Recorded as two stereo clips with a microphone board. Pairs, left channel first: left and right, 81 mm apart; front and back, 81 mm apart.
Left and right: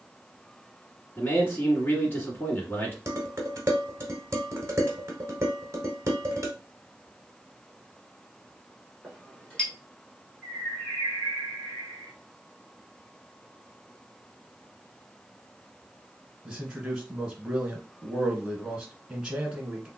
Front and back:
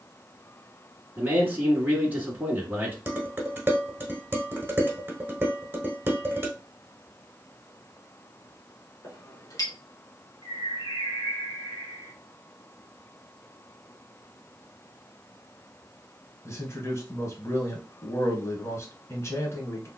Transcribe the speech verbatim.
The man seemed really disappointed when I... This introduced the most brilliant, worldly, the most enchantingly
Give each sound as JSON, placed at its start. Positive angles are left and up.
{"t": 1.2, "sound": "a man speaking", "azimuth_deg": 130, "distance_m": 1.2}
{"t": 3.1, "sound": "dishes clattering", "azimuth_deg": -125, "distance_m": 1.1}
{"t": 9.0, "sound": "a clink", "azimuth_deg": 15, "distance_m": 1.5}
{"t": 10.4, "sound": "a bird", "azimuth_deg": 20, "distance_m": 1.5}
{"t": 16.4, "sound": "a man speaking", "azimuth_deg": -15, "distance_m": 1.4}